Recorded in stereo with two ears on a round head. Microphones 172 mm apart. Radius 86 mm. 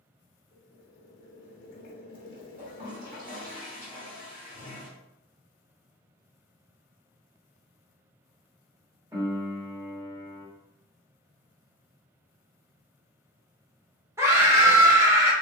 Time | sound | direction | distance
0.5 | boiling | 50° left (ahead or behind) | 0.8 m
2.6 | a toilet flushing | 45° right (ahead or behind) | 1.6 m
9.1 | a piano | 15° right (ahead or behind) | 1.1 m
14.2 | a scream | 15° right (ahead or behind) | 0.9 m